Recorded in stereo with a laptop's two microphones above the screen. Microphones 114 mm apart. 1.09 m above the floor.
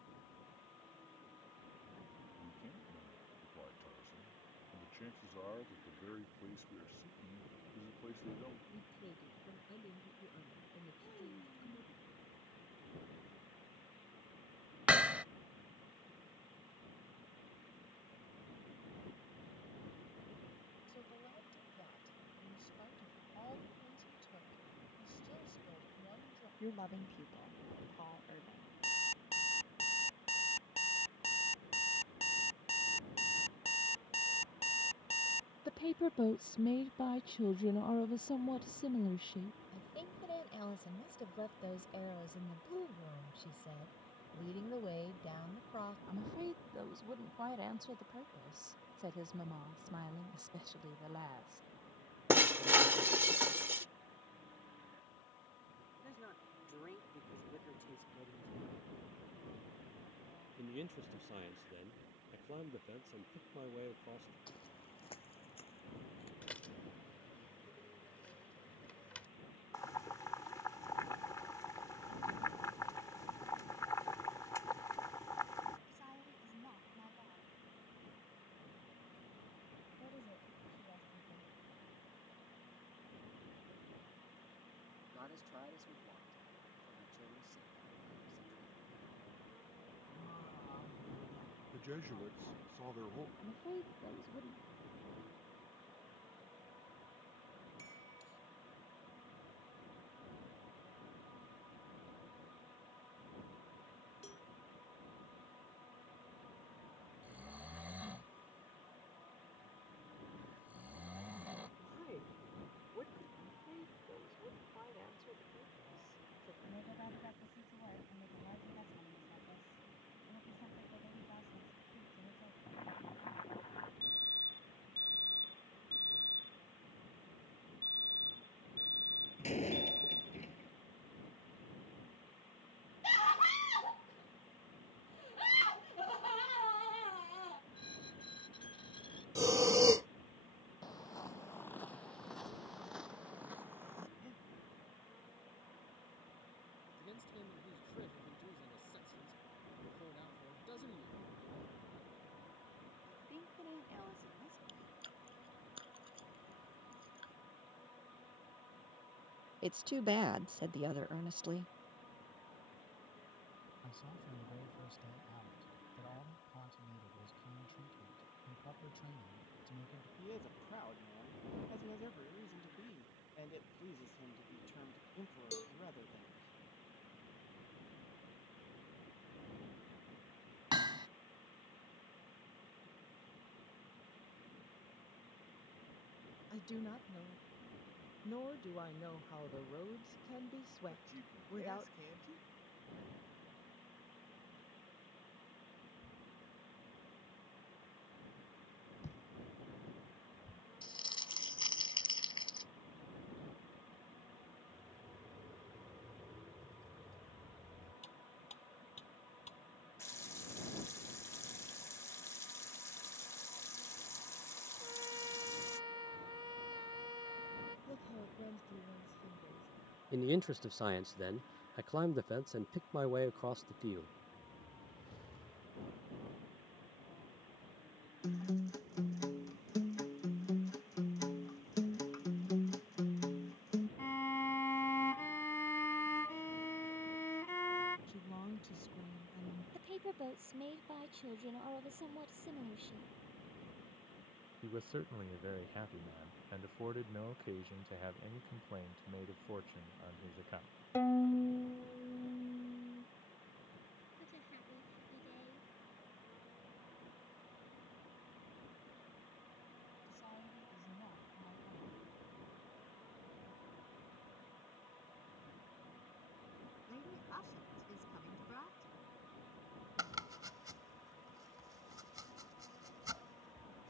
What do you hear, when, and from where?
2.4 s a man speaking: 20° left (ahead or behind)
8.7 s a woman speaking: 50° left (ahead or behind)
11.0 s a child speaking: 60° left (ahead or behind)
14.9 s hammering: 10° right (ahead or behind)
20.9 s a woman speaking: 50° left (ahead or behind)
26.6 s a woman speaking: 80° left
28.8 s an alarm clock: 60° left (ahead or behind)
35.6 s a woman speaking: 45° left (ahead or behind)
39.7 s a woman speaking: 50° left (ahead or behind)
46.1 s a woman speaking: 40° right (ahead or behind)
52.3 s breaking glass: 20° right (ahead or behind)
56.0 s a man speaking: 15° left (ahead or behind)
60.6 s a man speaking: 85° right
64.5 s footsteps: 50° left (ahead or behind); by 66.3 s 60° left (ahead or behind)
66.4 s dishes clattering: 10° left (ahead or behind)
69.7 s boiling: 30° left (ahead or behind)
75.9 s a woman speaking: 25° right (ahead or behind)
80.0 s a woman speaking: 60° left (ahead or behind)
85.1 s a man speaking: 35° right (ahead or behind)
90.1 s laughter: 55° left (ahead or behind)
91.7 s a man speaking: 20° right (ahead or behind)
93.4 s a woman speaking: 60° left (ahead or behind)
97.8 s a chime: 30° left (ahead or behind)
104.2 s a cowbell: 70° left (ahead or behind)
107.2 s snoring: 15° right (ahead or behind)
111.8 s a woman speaking: 25° left (ahead or behind)
113.4 s a woman speaking: 5° left (ahead or behind)
116.6 s a woman speaking: 90° left
122.7 s boiling: 55° left (ahead or behind)
124.0 s a fire alarm: 30° right (ahead or behind)
129.4 s a door slam: 85° left
133.0 s a scream: 80° left
137.7 s a squeak: 45° left (ahead or behind)
139.3 s breathing: 25° right (ahead or behind)
140.8 s footsteps: 35° left (ahead or behind); by 144.1 s 20° right (ahead or behind)
144.2 s breathing: 10° right (ahead or behind)
147.0 s a man speaking: 50° left (ahead or behind)
153.1 s a woman speaking: 20° right (ahead or behind)
154.7 s chewing: 50° right (ahead or behind)
159.6 s a woman speaking: 45° right (ahead or behind)
163.8 s a man speaking: 50° left (ahead or behind)
170.2 s a man speaking: 60° left (ahead or behind)
175.5 s a cowbell: 75° left (ahead or behind)
180.7 s hammering: 40° right (ahead or behind)
186.5 s a woman speaking: 35° left (ahead or behind)
190.9 s a man speaking: 25° right (ahead or behind)
196.0 s a thud: 80° left
200.8 s crumpling: 45° left (ahead or behind)
204.7 s a sliding door: 30° right (ahead or behind)
208.0 s cutlery clinking: 85° left
210.0 s a running tap: 25° left (ahead or behind)
214.8 s a trumpet: 45° right (ahead or behind)
217.9 s a woman speaking: 65° left (ahead or behind)
220.1 s a man speaking: 35° right (ahead or behind)
224.3 s a whoosh: 45° left (ahead or behind)
228.2 s a guitar: 30° left (ahead or behind)
234.0 s a violin: 20° left (ahead or behind)
238.1 s a woman speaking: 50° left (ahead or behind)
239.7 s a woman speaking: 55° right (ahead or behind)
244.6 s a man speaking: 50° right (ahead or behind)
250.9 s a violin: 20° left (ahead or behind)
254.2 s a woman speaking: 90° left
260.1 s a woman speaking: 70° left (ahead or behind)
266.9 s a woman speaking: 25° left (ahead or behind)
270.0 s chopping: 35° right (ahead or behind)